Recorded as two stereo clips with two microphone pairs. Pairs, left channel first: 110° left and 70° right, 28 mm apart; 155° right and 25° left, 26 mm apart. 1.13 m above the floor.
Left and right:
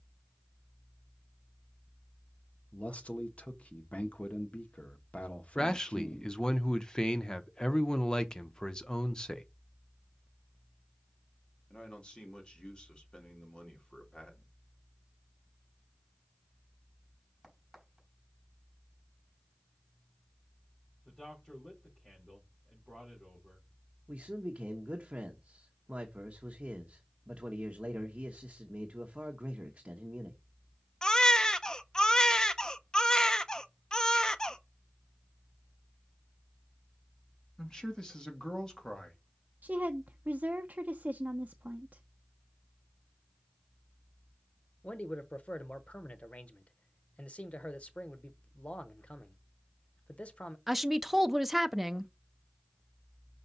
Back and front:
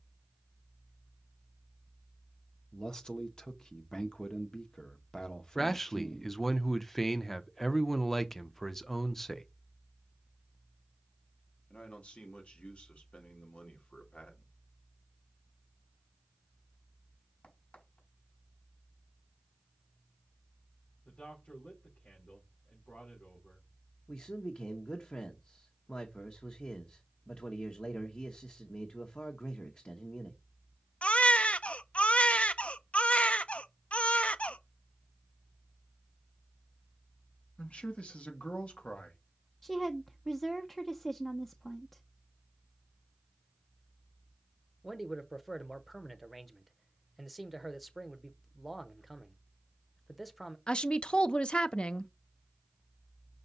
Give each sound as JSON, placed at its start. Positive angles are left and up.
{"t": 2.7, "sound": "a man speaking", "azimuth_deg": 150, "distance_m": 1.3}
{"t": 5.5, "sound": "a man speaking", "azimuth_deg": 140, "distance_m": 0.7}
{"t": 11.7, "sound": "a man speaking", "azimuth_deg": 170, "distance_m": 2.5}
{"t": 17.4, "sound": "a crack", "azimuth_deg": -155, "distance_m": 4.5}
{"t": 21.1, "sound": "a man speaking", "azimuth_deg": 175, "distance_m": 4.5}
{"t": 24.1, "sound": "a man speaking", "azimuth_deg": -120, "distance_m": 1.1}
{"t": 31.0, "sound": "a baby crying", "azimuth_deg": 175, "distance_m": 0.6}
{"t": 37.6, "sound": "a man speaking", "azimuth_deg": 175, "distance_m": 2.0}
{"t": 39.6, "sound": "a woman speaking", "azimuth_deg": -75, "distance_m": 0.5}
{"t": 44.8, "sound": "a man speaking", "azimuth_deg": 120, "distance_m": 1.0}
{"t": 50.7, "sound": "a woman speaking", "azimuth_deg": -150, "distance_m": 0.6}